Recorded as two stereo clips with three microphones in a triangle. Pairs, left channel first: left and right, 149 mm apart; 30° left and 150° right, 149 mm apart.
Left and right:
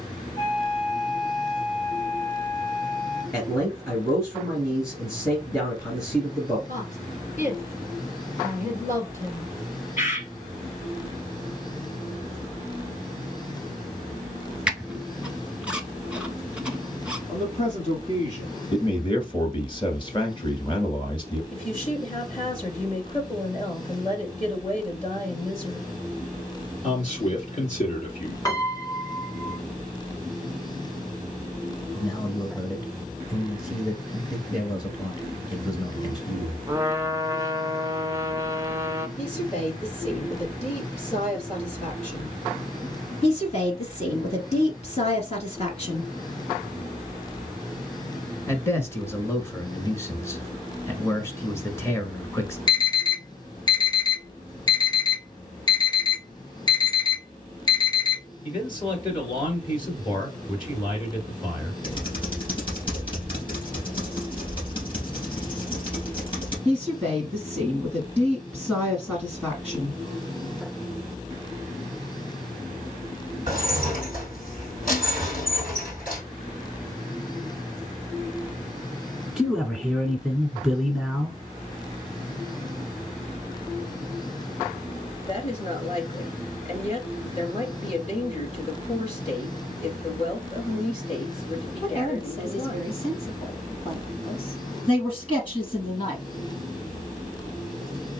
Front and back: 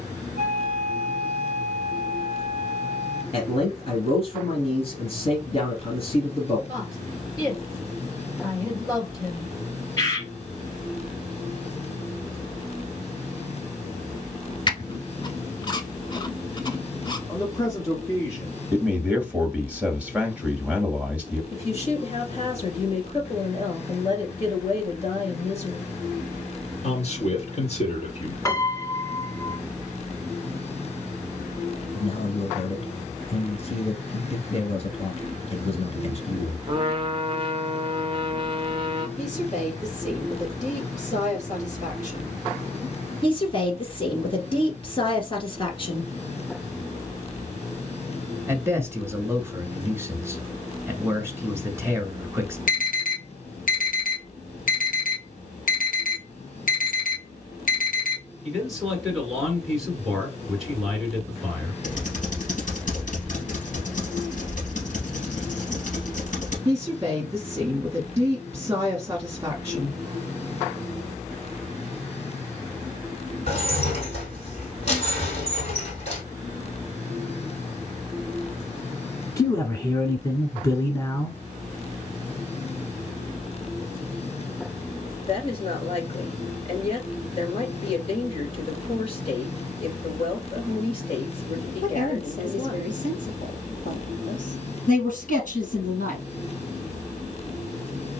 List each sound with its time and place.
0.4 s a flute: 45° left, 2.5 m
3.3 s a man speaking: 35° left, 1.7 m
6.7 s a woman speaking: 95° left, 2 m
10.0 s a bird: 90° left, 2.5 m
14.7 s a squeak: 10° right, 0.7 m
17.3 s a man speaking: 85° left, 1.6 m
18.7 s a man speaking: 135° left, 1.4 m
21.5 s a woman speaking: 55° left, 2.5 m
26.8 s a man speaking: 65° left, 2.5 m
28.4 s a piano: 65° left, 1.3 m
31.9 s a man speaking: 40° left, 1.6 m
36.7 s a trumpet: 145° right, 0.6 m
39.2 s a woman speaking: 55° left, 3 m
43.2 s a woman speaking: 70° left, 1.7 m
48.5 s a man speaking: 150° left, 1.2 m
52.7 s an alarm: 30° left, 2.5 m
58.4 s a man speaking: 120° left, 2.0 m
61.8 s typing on a keyboard: 40° left, 2.5 m
66.7 s a woman speaking: 165° left, 1.6 m
73.5 s dishes clattering: 70° left, 3.5 m
79.4 s a man speaking: 5° right, 1.4 m
85.2 s a woman speaking: 65° left, 2.5 m
91.8 s a woman speaking: 45° left, 3 m
94.9 s a man speaking: 40° left, 2.5 m